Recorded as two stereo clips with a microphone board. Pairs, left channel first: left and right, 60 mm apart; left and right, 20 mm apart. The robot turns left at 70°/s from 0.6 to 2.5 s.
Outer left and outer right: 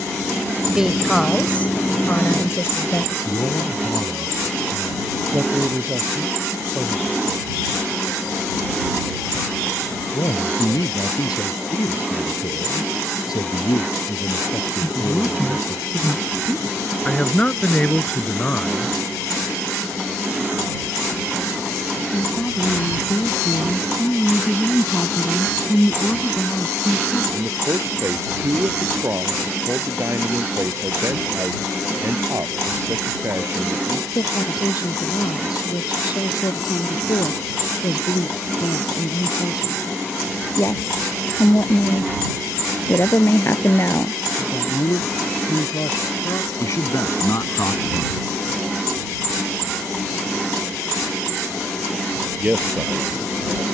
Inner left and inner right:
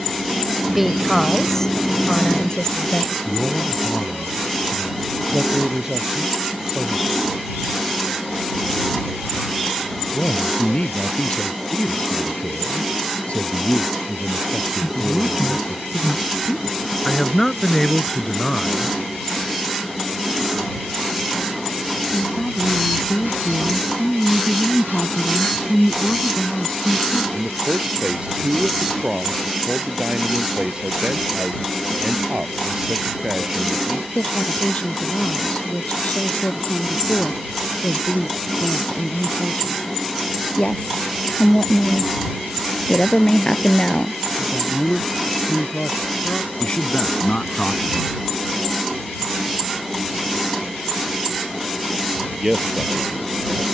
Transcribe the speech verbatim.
Because Hannah insists that no one acknowledged that it is a huge coincidence. Well, to me, that detail feels detailed, said the youth with an affected air of rectitude. I have not been able to deny. In the first place, two of the prongs that hold the diamond in place are bent out and up in such a fashion that each just like a patient's eye, which so short a time before was bleak, dark, and uncertain. Yes, somewhat new. Whatever may happen now. That minute, ten o'clock. We should best not talk about it. Yes, Doctor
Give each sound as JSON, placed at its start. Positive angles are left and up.
{"t": 0.7, "sound": "a woman speaking", "azimuth_deg": -150}
{"t": 3.2, "sound": "a man speaking", "side_deg": 60}
{"t": 5.3, "sound": "a man speaking", "side_deg": -30}
{"t": 10.1, "sound": "a man speaking", "side_deg": 80}
{"t": 14.8, "sound": "a woman speaking", "side_deg": 0}
{"t": 17.1, "sound": "a man speaking", "side_deg": 20}
{"t": 22.1, "sound": "a woman speaking", "side_deg": 30}
{"t": 27.3, "sound": "a man speaking", "side_deg": -50}
{"t": 34.1, "sound": "a woman speaking", "side_deg": 80}
{"t": 40.6, "sound": "a woman speaking", "side_deg": 40}
{"t": 44.4, "sound": "a man speaking", "side_deg": 70}
{"t": 46.6, "sound": "a man speaking", "side_deg": 55}
{"t": 52.4, "sound": "a man speaking", "side_deg": -25}